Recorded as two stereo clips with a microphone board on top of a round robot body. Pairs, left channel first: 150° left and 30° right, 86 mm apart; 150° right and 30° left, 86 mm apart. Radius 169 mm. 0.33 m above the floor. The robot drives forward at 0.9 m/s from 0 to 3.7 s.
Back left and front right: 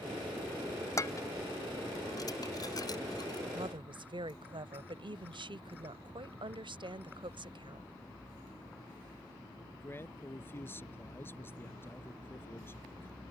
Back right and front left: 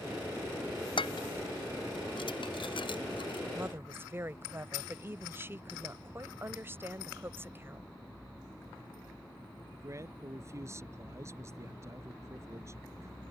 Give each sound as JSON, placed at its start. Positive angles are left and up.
{"t": 1.0, "sound": "dishes clattering", "azimuth_deg": -155}
{"t": 3.5, "sound": "a woman speaking", "azimuth_deg": -30}
{"t": 9.7, "sound": "a man speaking", "azimuth_deg": 85}